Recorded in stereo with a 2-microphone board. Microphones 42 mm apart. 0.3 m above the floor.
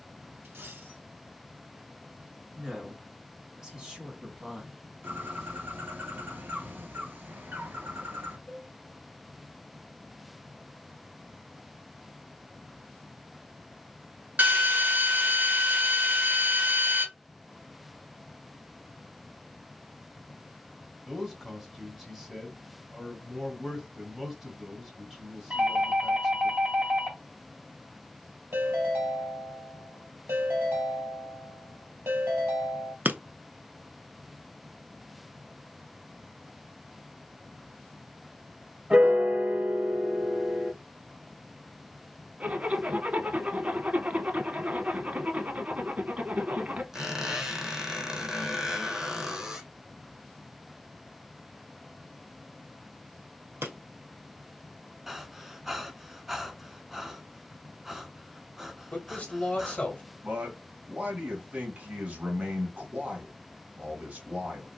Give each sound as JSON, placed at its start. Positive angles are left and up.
{"t": 0.4, "sound": "a dropped coin", "side_deg": -75, "distance_m": 2.5}
{"t": 2.5, "sound": "a woman speaking", "side_deg": -15, "distance_m": 1.6}
{"t": 5.0, "sound": "a bird", "side_deg": -60, "distance_m": 1.2}
{"t": 8.5, "sound": "a cowbell", "side_deg": 15, "distance_m": 1.1}
{"t": 14.4, "sound": "a drill", "side_deg": -45, "distance_m": 1.8}
{"t": 21.1, "sound": "a man speaking", "side_deg": -10, "distance_m": 1.2}
{"t": 25.5, "sound": "a doorbell", "side_deg": -40, "distance_m": 2.5}
{"t": 28.5, "sound": "a ringtone", "side_deg": -75, "distance_m": 2.5}
{"t": 33.0, "sound": "breaking glass", "side_deg": -50, "distance_m": 0.5}
{"t": 38.9, "sound": "a piano", "side_deg": -30, "distance_m": 0.7}
{"t": 42.4, "sound": "a zipper", "side_deg": -40, "distance_m": 0.6}
{"t": 46.9, "sound": "a squeak", "side_deg": -15, "distance_m": 0.8}
{"t": 53.6, "sound": "breaking glass", "side_deg": -85, "distance_m": 1.6}
{"t": 55.1, "sound": "breathing", "side_deg": -5, "distance_m": 0.7}
{"t": 58.9, "sound": "a man speaking", "side_deg": 40, "distance_m": 1.3}
{"t": 60.2, "sound": "a man speaking", "side_deg": -40, "distance_m": 1.7}